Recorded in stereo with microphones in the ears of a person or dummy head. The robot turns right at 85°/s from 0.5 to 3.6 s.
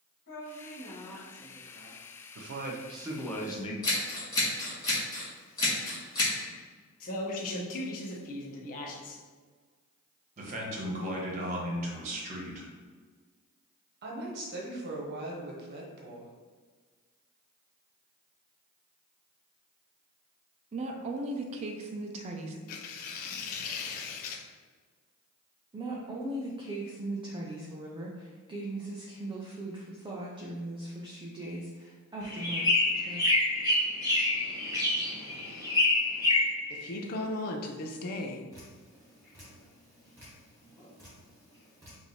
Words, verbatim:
Probably not, Define civilized nature. So she showed two dishes of peas into the ashes. The phantom glided on into a street. I might study for a while with that boy. Not only the cakes and the tidies. Not only the cakes and the tidies, however, gave Missus Kendall food for thought during those first few days after Margaret's return. If he'd gone on to this day,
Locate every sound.
0.3 s a woman speaking: 115° left, 1.6 m; by 2.0 s 115° right, 1.6 m
2.4 s a man speaking: 75° right, 0.8 m; by 3.7 s 35° left, 0.8 m
3.8 s scissors: 25° left (ahead or behind), 1.7 m
7.0 s a man speaking: 45° left (ahead or behind), 1.1 m
10.4 s a man speaking: 40° right (ahead or behind), 1.2 m
14.0 s a woman speaking: 50° right (ahead or behind), 1.1 m
20.7 s a woman speaking: 30° right (ahead or behind), 0.6 m
22.7 s tearing paper: 50° left (ahead or behind), 0.5 m
25.7 s a woman speaking: 25° right (ahead or behind), 0.5 m
32.2 s a bird: 20° right (ahead or behind), 1.2 m
36.7 s a woman speaking: 50° left (ahead or behind), 0.5 m
38.5 s dripping: 10° right (ahead or behind), 1.8 m